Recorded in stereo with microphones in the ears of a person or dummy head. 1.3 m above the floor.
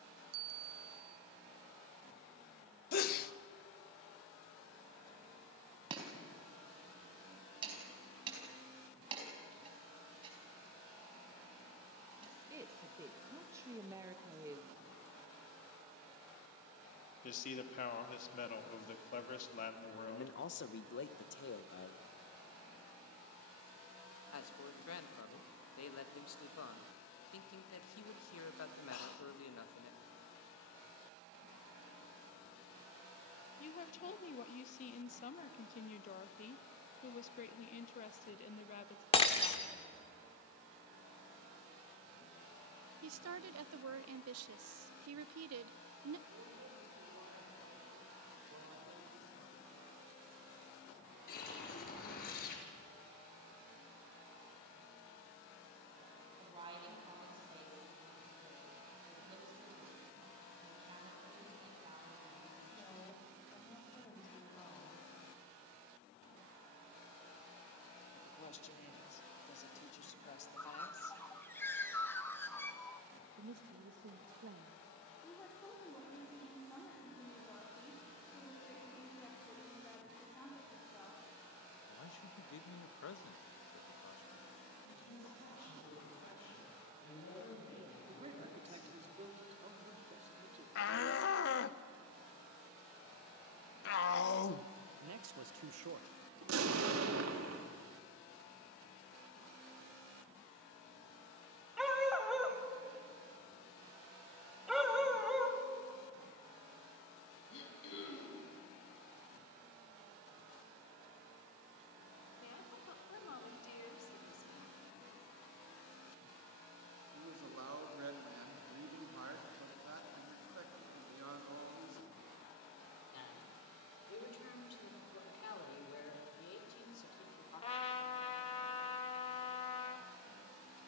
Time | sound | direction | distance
0.3 | a bell | 60° right (ahead or behind) | 0.7 m
2.9 | a sneeze | 55° left (ahead or behind) | 1.0 m
5.9 | chopping | 25° right (ahead or behind) | 4.5 m
12.5 | a woman speaking | 10° right (ahead or behind) | 1.1 m
17.2 | a man speaking | 50° left (ahead or behind) | 1.7 m
20.1 | a man speaking | 60° left (ahead or behind) | 1.3 m
24.3 | a man speaking | 85° left | 1.5 m
28.9 | breathing | 85° left | 2 m
33.6 | a woman speaking | 45° left (ahead or behind) | 0.7 m
39.1 | breaking glass | 30° left (ahead or behind) | 1.8 m
43.0 | a woman speaking | 75° right (ahead or behind) | 0.5 m
46.3 | a man speaking | 75° right (ahead or behind) | 7 m
51.3 | a whoosh | 55° left (ahead or behind) | 5.5 m
56.4 | a woman speaking | 25° right (ahead or behind) | 9 m
62.7 | a woman speaking | 25° left (ahead or behind) | 7 m
68.1 | a woman speaking | 40° left (ahead or behind) | 2 m
70.6 | a bird | 10° left (ahead or behind) | 1.1 m
73.4 | a woman speaking | 65° right (ahead or behind) | 1.5 m
75.2 | a woman speaking | 10° left (ahead or behind) | 3 m
81.9 | a man speaking | 75° left (ahead or behind) | 1.0 m
84.8 | a woman speaking | 80° left | 8.5 m
88.1 | a man speaking | 40° right (ahead or behind) | 2.5 m
90.8 | a shout | 65° left (ahead or behind) | 1.0 m
95.0 | a man speaking | 90° right | 0.7 m
96.4 | an explosion | 85° right | 2 m
101.8 | a dog barking | 5° right (ahead or behind) | 3 m
107.5 | throat clearing | 70° left (ahead or behind) | 7 m
112.4 | a woman speaking | 80° left | 3.5 m
117.1 | a man speaking | 85° right | 2.5 m
123.1 | a man speaking | 70° left (ahead or behind) | 4.5 m
127.5 | a trumpet | 30° left (ahead or behind) | 1.9 m